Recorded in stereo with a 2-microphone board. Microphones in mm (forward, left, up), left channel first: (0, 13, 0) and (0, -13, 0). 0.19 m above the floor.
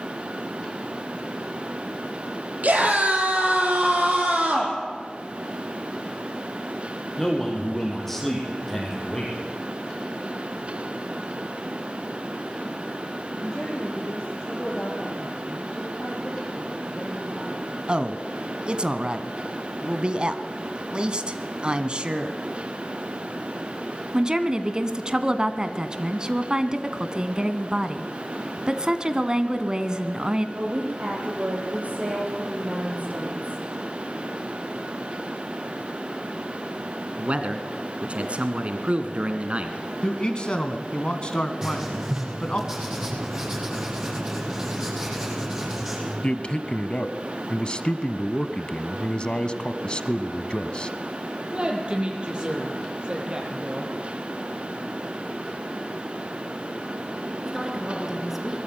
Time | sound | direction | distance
2.6 | a scream | 70° right (ahead or behind) | 6 m
7.2 | a man speaking | 10° left (ahead or behind) | 6 m
13.4 | a woman speaking | 30° left (ahead or behind) | 5 m
17.9 | a man speaking | 40° right (ahead or behind) | 1.4 m
24.1 | a woman speaking | 30° right (ahead or behind) | 1.5 m
30.6 | a woman speaking | 65° right (ahead or behind) | 8 m
37.2 | a man speaking | 50° right (ahead or behind) | 1.7 m
40.0 | a man speaking | 35° left (ahead or behind) | 2 m
41.6 | writing | 25° right (ahead or behind) | 8 m
46.2 | a man speaking | 35° left (ahead or behind) | 1.2 m
51.5 | a woman speaking | 40° right (ahead or behind) | 5.5 m
57.5 | a woman speaking | 10° right (ahead or behind) | 3 m